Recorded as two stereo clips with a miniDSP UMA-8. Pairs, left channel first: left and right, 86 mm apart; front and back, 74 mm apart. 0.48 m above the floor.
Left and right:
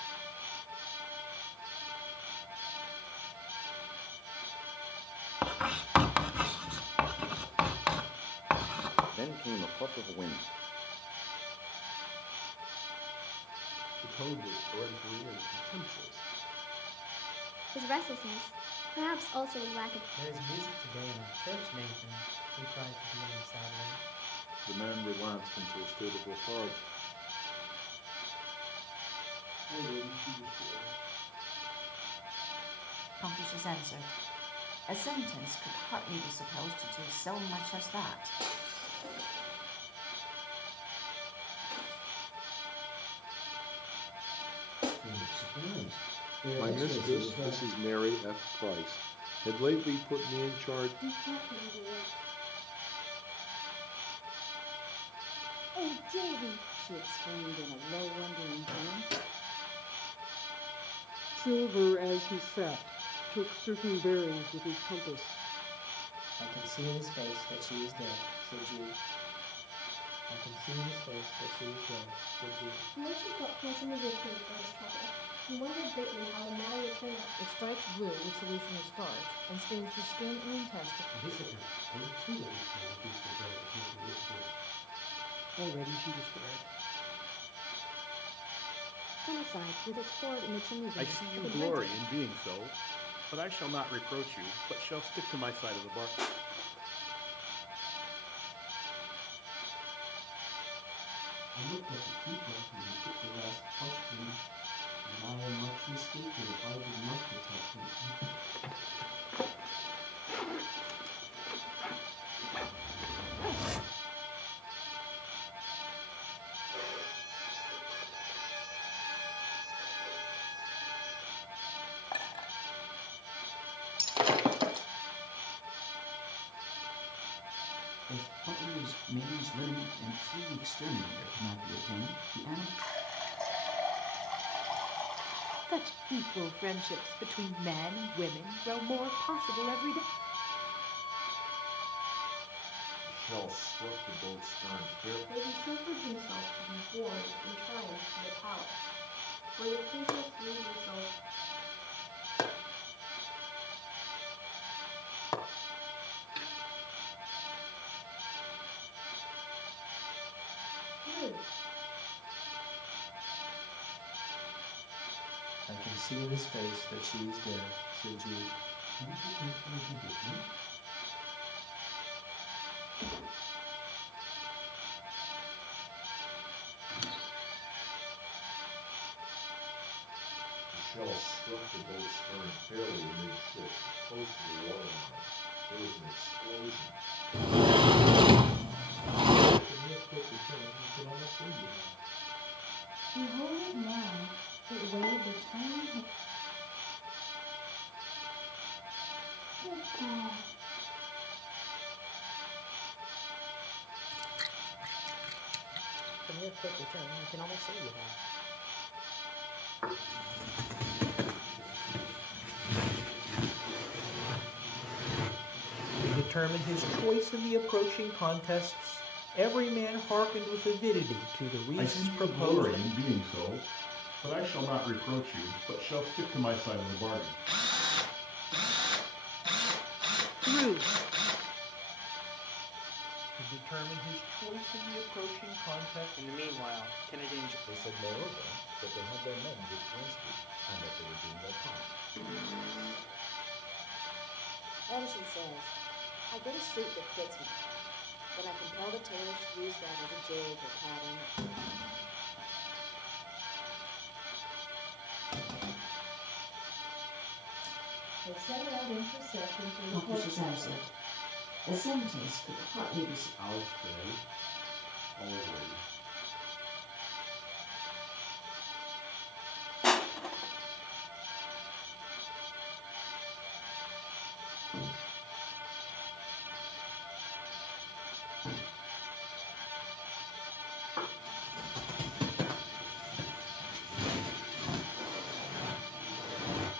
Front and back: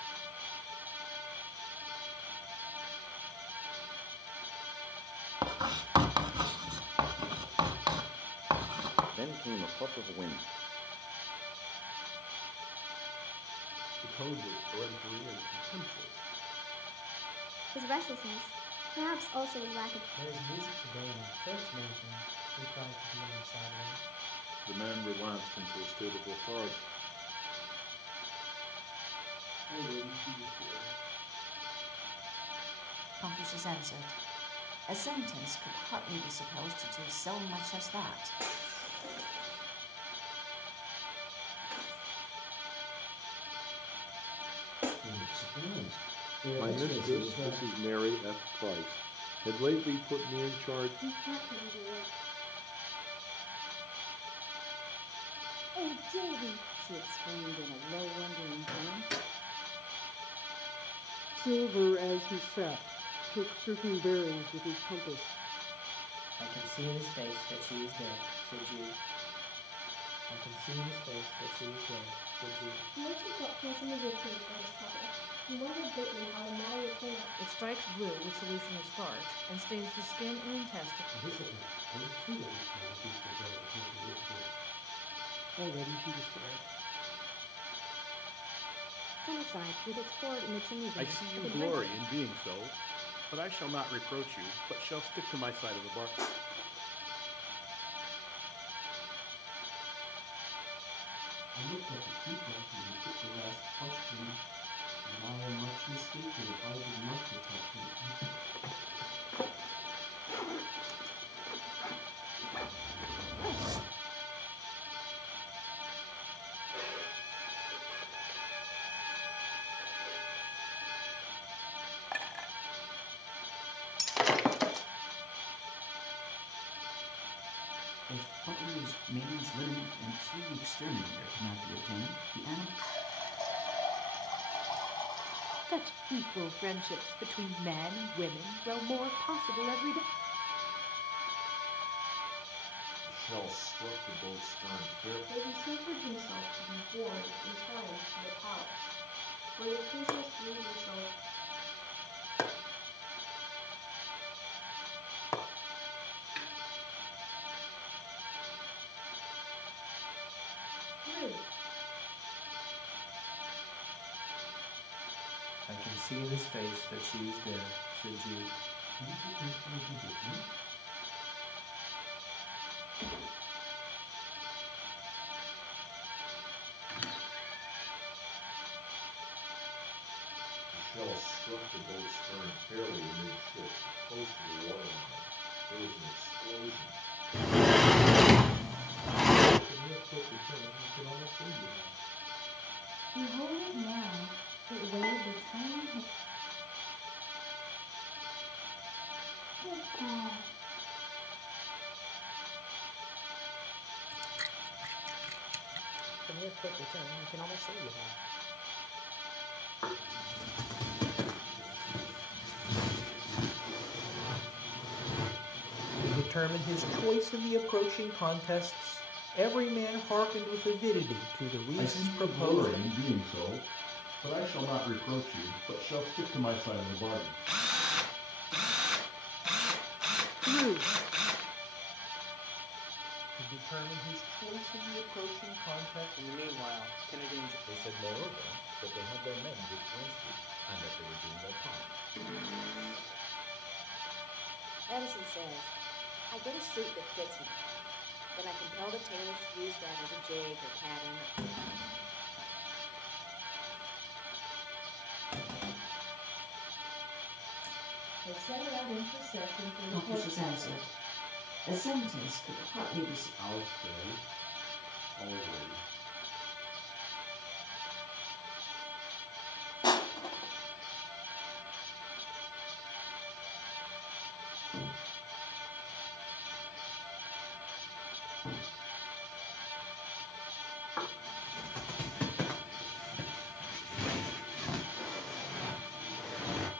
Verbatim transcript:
Then came a puff of wind. The tone was peremptory and contemptuous. His restlessness, perhaps also his lack of... There is music today in our church, Nathan, he cried to the young saddler. The man relapsed into a state of lethargy. Already he was here. Confucius answered. A sentence could hardly be supposed to do so much as that. My mistress, Missus Mary F. Price, had lately put me in charge. You can't believe a word. Oh, Davy, she exclaimed in a low, wondering tone. Silver, as he sat, took certain bearings with his compass. I can see in his face that she is dead, said Jude. I can see in his face that she is dead, said Jude. The merchant felt handsomely repaid for his trouble, and wondered greatly how the matter would turn out. It strikes blue with solution of starch, and stains the skin and intestine. On this account, only two of his casualties for bearers may be looked for. Already she despaired. Sunnyside, with its hoard in the chimney room. I see you glory rented. in being so, but I shall not reproach you, but shall stick to my side of the bargain. I looked at the keeper when he put the last question, and I am much mistaken if I did not detect an... If Butler's maize, liniment, and flea exterminator could not be obtained, the animal... Such equal friendships between men and women grow more possible every day. The shell struck the boat's stern fair. Though he suffered himself to be borne in triumph to the palace, where the princess threw herself... through. I can see in his face that she is dead, said Jude. Won't you take her as a victim? The shell struck the boat's stern fairly amidships and close to the waterline. There was an explosion. If it make quick return, we can all save you that. Behold it now. It waved a tiny hand. Goodbye. The mere quick return, we can almost say you have. To determine his choice in the approaching contests, every man hearkened with avidity to the reasons proposed. I see you glory in being so, but I shall not reproach you, but shall stick to my side of the bargain. Through. To determine his choice in the approaching contest. In the meanwhile, Kennedy and... They said, moreover, that they had their men grouped against you, and that they were doing their part. Edison says, I get a suit that fits me. Then I compel the tailors to use that as a jig or pattern. They set out in procession for the Confucius answered. A sentence could hardly be... I'll stay. Already.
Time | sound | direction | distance
5.4 | writing | 165° right | 1.3 m
9.1 | a man speaking | 145° left | 1.1 m
14.0 | a man speaking | 55° left | 1.5 m
17.8 | a woman speaking | 165° right | 1.7 m
20.2 | a man speaking | 5° right | 2.5 m
24.7 | a man speaking | 85° left | 1.4 m
29.7 | a man speaking | 110° right | 7.5 m
33.2 | a woman speaking | 160° left | 1.8 m
38.4 | breaking glass | 120° right | 4 m
45.0 | a man speaking | 15° right | 6.5 m
46.6 | a man speaking | 165° left | 1.1 m
51.0 | a woman speaking | 75° left | 5 m
55.8 | a woman speaking | 165° left | 1.4 m
58.7 | a microwave | 85° right | 6 m
61.4 | a woman speaking | 25° left | 0.8 m
66.4 | a man speaking | 60° left | 2.5 m
70.3 | a man speaking | 130° right | 8.5 m
73.0 | a woman speaking | straight ahead | 9 m
77.4 | a woman speaking | 85° left | 1.5 m
81.1 | a man speaking | 5° left | 5.5 m
85.6 | a man speaking | 155° right | 1.3 m
89.2 | a woman speaking | 110° left | 1.0 m
91.0 | a man speaking | 135° right | 1.1 m
96.2 | crushing | straight ahead | 0.5 m
101.5 | a woman speaking | 130° right | 5.5 m
108.2 | a zipper | 15° left | 1.4 m
112.6 | a whoosh | 170° right | 1.4 m
116.7 | a violin | 120° right | 1.7 m
122.1 | a clink | 85° left | 1.9 m
124.0 | breaking glass | 90° right | 2 m
128.1 | a man speaking | 50° right | 3 m
132.8 | a running tap | 10° left | 3 m
135.7 | a woman speaking | 145° right | 1.3 m
139.0 | a flute | 75° left | 1.9 m
143.1 | a man speaking | 35° left | 3 m
145.3 | a woman speaking | 20° left | 6.5 m
150.1 | chopping | 45° left | 2.0 m
156.4 | a snare drum | 100° right | 4 m
161.1 | a woman speaking | 105° right | 9.5 m
165.7 | a man speaking | 55° left | 2.5 m
169.0 | a man speaking | straight ahead | 3 m
173.0 | a gunshot | 110° right | 4 m
176.9 | a squeak | 70° right | 2 m
180.7 | a man speaking | 120° right | 7 m
187.3 | a sliding door | 90° right | 0.8 m
189.7 | a man speaking | 100° right | 5 m
193.2 | a woman speaking | 120° right | 2.5 m
195.0 | dishes clattering | 55° left | 4 m
199.6 | a child speaking | 70° right | 3 m
204.1 | chewing | 130° right | 0.8 m
206.3 | a man speaking | 35° left | 1.6 m
209.8 | footsteps | 25° right | 7 m
216.0 | a man speaking | 35° left | 1.5 m
221.8 | a man speaking | straight ahead | 3.5 m
227.5 | a drill | 100° right | 4 m
230.5 | a woman speaking | 20° left | 0.8 m
233.4 | a man speaking | 25° left | 1.9 m
236.2 | a man speaking | 175° left | 1.7 m
237.7 | a man speaking | 110° left | 1.9 m
242.2 | a cupboard door | 50° left | 5 m
244.9 | a woman speaking | 105° left | 1.7 m
251.4 | a clunk | 120° right | 3.5 m
258.2 | a woman speaking | 45° right | 8 m
259.9 | a woman speaking | 80° right | 7.5 m
263.4 | a man speaking | 30° left | 5 m
269.8 | crushing | 5° left | 1.1 m
274.7 | a cupboard door | 25° left | 6.5 m
281.0 | footsteps | 70° right | 10 m